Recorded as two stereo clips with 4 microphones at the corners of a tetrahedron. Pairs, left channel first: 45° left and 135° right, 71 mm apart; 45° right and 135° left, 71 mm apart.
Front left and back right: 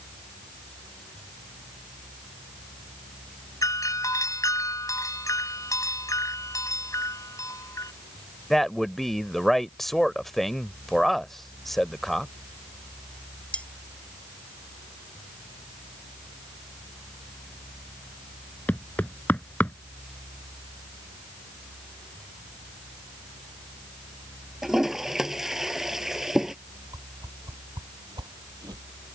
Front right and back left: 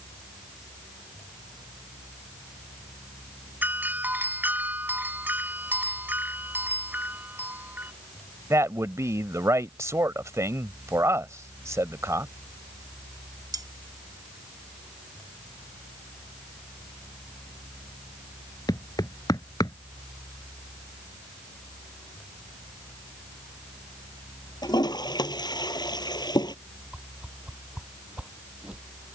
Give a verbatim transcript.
That would be the right sort of thing for us, said the cop.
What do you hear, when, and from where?
3.6 s a doorbell: 75° left
8.5 s a man speaking: 130° left
13.5 s cutlery clinking: 115° left
18.7 s knocking: 20° right
24.6 s a toilet flushing: 50° right
26.9 s a whoosh: 150° right